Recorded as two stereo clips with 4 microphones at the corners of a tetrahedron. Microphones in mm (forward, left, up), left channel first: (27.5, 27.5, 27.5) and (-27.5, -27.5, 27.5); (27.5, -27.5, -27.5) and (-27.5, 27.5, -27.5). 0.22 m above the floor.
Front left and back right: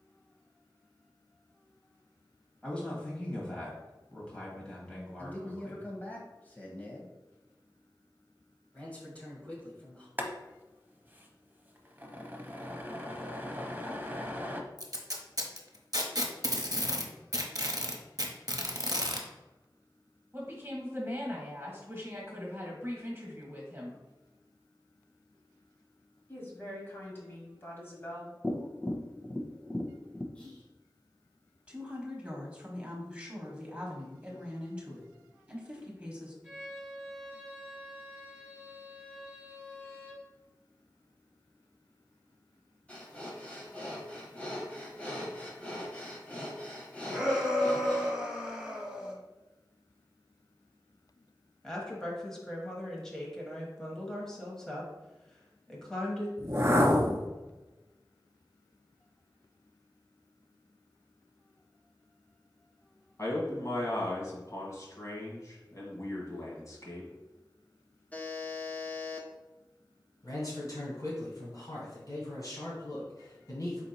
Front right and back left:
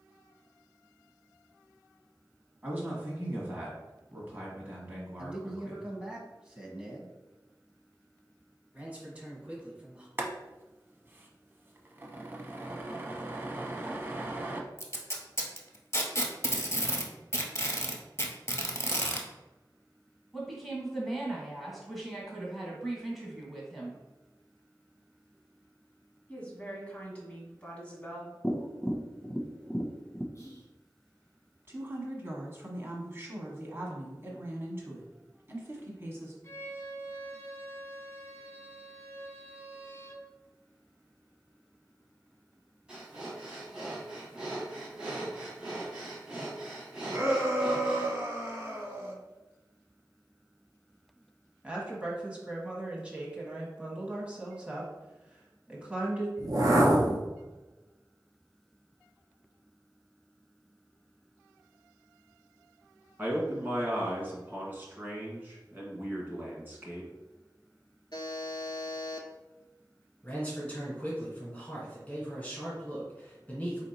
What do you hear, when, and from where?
2.6 s a man speaking: 105° left, 1.6 m
5.2 s a man speaking: 75° left, 1.0 m
8.7 s a man speaking: 90° left, 1.4 m
10.2 s boiling: 170° left, 0.6 m
14.8 s tape being pulled: 100° right, 0.9 m
20.3 s a woman speaking: 135° right, 1.5 m
26.3 s a woman speaking: 15° left, 1.5 m
28.4 s tapping: 10° left, 0.5 m
30.4 s whispering: 25° right, 1.4 m
31.7 s a woman speaking: 160° left, 1.2 m
36.4 s a violin: 60° right, 1.2 m
42.9 s breathing: 80° left, 1.7 m
47.1 s a shout: 150° left, 1.3 m
51.6 s a woman speaking: 110° left, 1.1 m
56.4 s a whoosh: 170° left, 0.7 m
63.2 s a man speaking: 75° left, 1.5 m
68.1 s a buzzer: 25° right, 0.7 m
70.2 s a man speaking: 20° left, 2 m